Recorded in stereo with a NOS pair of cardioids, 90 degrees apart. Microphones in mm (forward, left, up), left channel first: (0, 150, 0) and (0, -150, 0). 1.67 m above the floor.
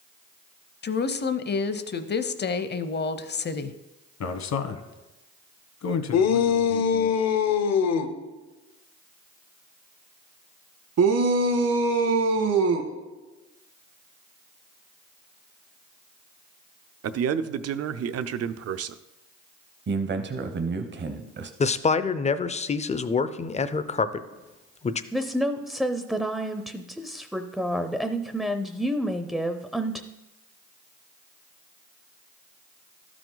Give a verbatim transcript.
Jerusalem is to this day a walled city. Not a sign. Going to the window. Ooh. Ooh. At the end of the dinner, he entered in person. The inventor of a new canon. The spider never ceases working at her carpet, which... This note says that I am to disregard any command you may give until...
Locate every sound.
0.8 s a woman speaking: 35° left, 0.7 m
4.2 s a man speaking: 65° left, 1.2 m
6.1 s a shout: 60° left, 0.8 m
11.0 s a shout: 60° right, 1.4 m
17.0 s a man speaking: 55° right, 0.6 m
19.9 s a man speaking: 40° right, 0.8 m
21.6 s a man speaking: 25° left, 0.5 m
25.1 s a woman speaking: straight ahead, 0.6 m